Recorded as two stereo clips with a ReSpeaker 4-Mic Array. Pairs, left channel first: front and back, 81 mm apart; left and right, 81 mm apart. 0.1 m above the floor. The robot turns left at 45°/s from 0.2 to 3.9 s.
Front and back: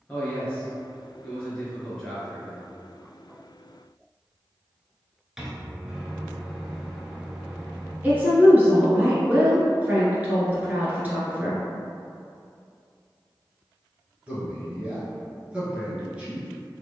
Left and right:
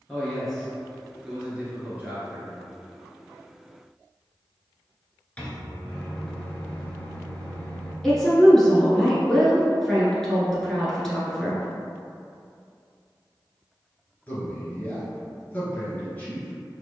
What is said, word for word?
Oh, yes. It was a difficult job for her. It's a ruse, all right, Will, Frank told the proud photographer. The maniac? The bandit chief?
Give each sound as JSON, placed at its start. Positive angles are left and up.
{"t": 0.1, "sound": "a man speaking", "azimuth_deg": 15, "distance_m": 1.2}
{"t": 5.4, "sound": "a microwave", "azimuth_deg": 110, "distance_m": 0.9}
{"t": 8.0, "sound": "a woman speaking", "azimuth_deg": 170, "distance_m": 1.3}
{"t": 14.3, "sound": "a man speaking", "azimuth_deg": 125, "distance_m": 1.6}